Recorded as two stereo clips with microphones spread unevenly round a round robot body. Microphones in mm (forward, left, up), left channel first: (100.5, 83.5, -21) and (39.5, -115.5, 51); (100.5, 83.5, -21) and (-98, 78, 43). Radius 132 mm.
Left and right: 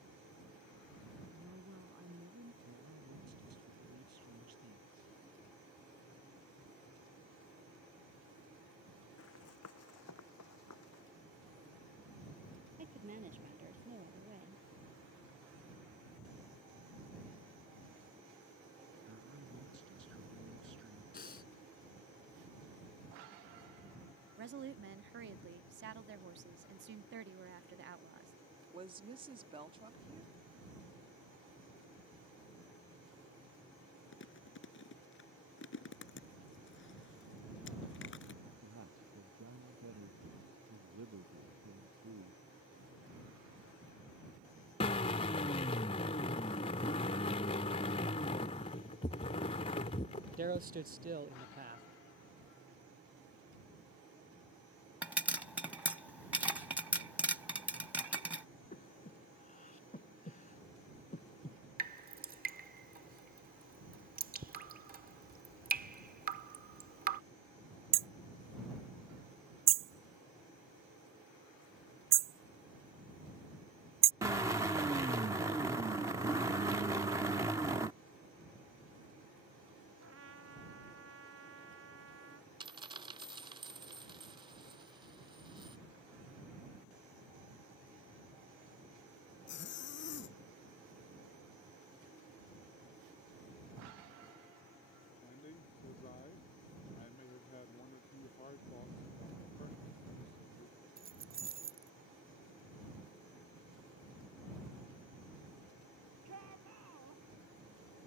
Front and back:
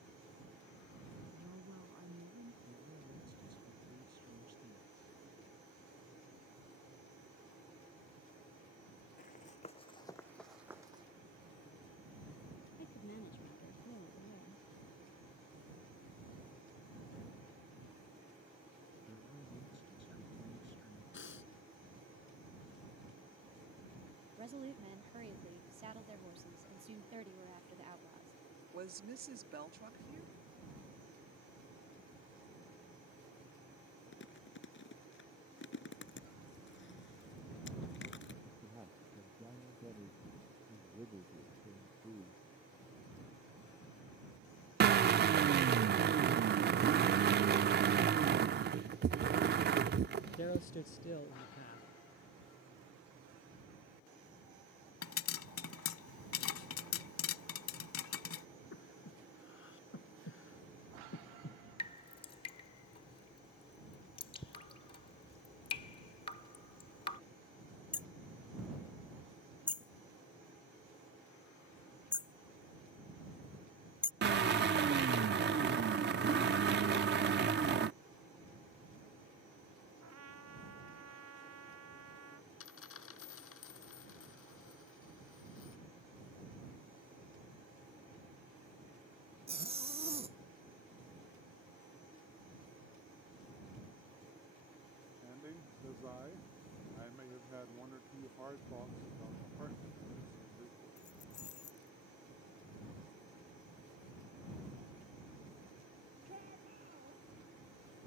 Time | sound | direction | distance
1.3 | a woman speaking | 150° right | ?
2.6 | a man speaking | 125° right | ?
9.2 | running footsteps | 55° left | ?
12.8 | a woman speaking | 55° right | ?
19.0 | a man speaking | 85° right | ?
21.1 | breathing | 25° left | ?
24.4 | a woman speaking | 105° right | ?
28.7 | a woman speaking | 175° left | ?
34.1 | chewing | 35° left | ?
38.5 | a man speaking | 95° right | ?
44.8 | a drill | 135° left | ?
50.4 | a man speaking | 60° right | ?
55.0 | a pop | 20° right | ?
58.7 | breathing | 20° left | ?
61.8 | dripping | 55° right | ?
67.9 | hammering | 85° right | ?
74.2 | a drill | 160° left | ?
80.0 | a trumpet | 150° right | ?
82.6 | a dropped coin | 45° right | ?
89.5 | a zipper | 125° left | ?
95.2 | a man speaking | 90° left | ?
101.0 | keys jangling | 65° right | ?
106.2 | a shout | 115° right | ?